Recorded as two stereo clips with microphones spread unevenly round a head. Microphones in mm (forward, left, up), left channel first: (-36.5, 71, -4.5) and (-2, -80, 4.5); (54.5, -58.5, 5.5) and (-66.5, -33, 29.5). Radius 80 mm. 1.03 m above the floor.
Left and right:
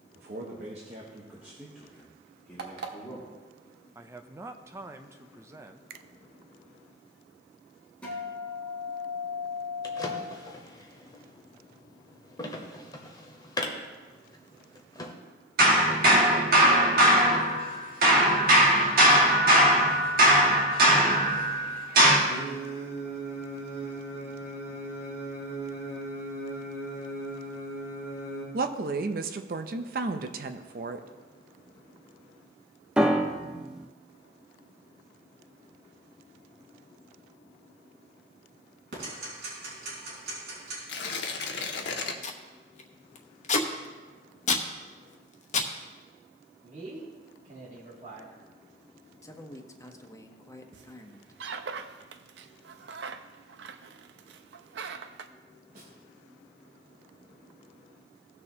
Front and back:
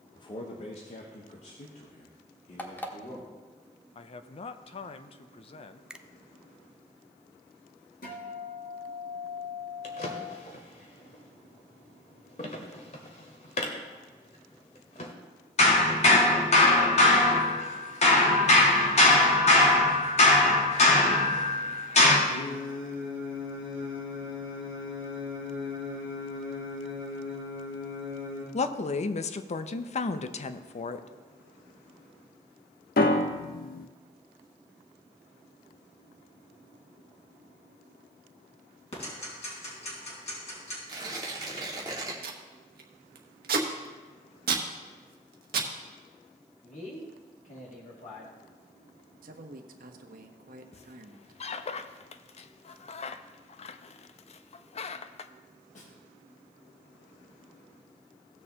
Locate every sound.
0.1 s a man speaking: 55° right, 1.0 m; by 3.4 s 30° left, 2.5 m
2.6 s an alarm clock: 90° right, 1.3 m
4.0 s a man speaking: 5° right, 0.5 m
5.9 s a finger snap: 110° right, 0.5 m
8.0 s a guitar: 20° left, 3 m
9.8 s a drawer: 40° left, 1.0 m
15.6 s hammering: 35° right, 1.9 m
22.3 s singing: 5° right, 5 m
28.5 s a woman speaking: 40° right, 0.6 m
33.0 s a piano: 5° left, 0.5 m
38.9 s ticking: 50° right, 4 m
40.9 s tearing paper: 105° left, 1.0 m
42.2 s tape being pulled: 145° left, 1.0 m
46.6 s a man speaking: 25° right, 2 m
49.2 s a man speaking: 175° left, 1.0 m
50.7 s a squeak: 55° right, 0.5 m
55.8 s a snare drum: 35° right, 2.5 m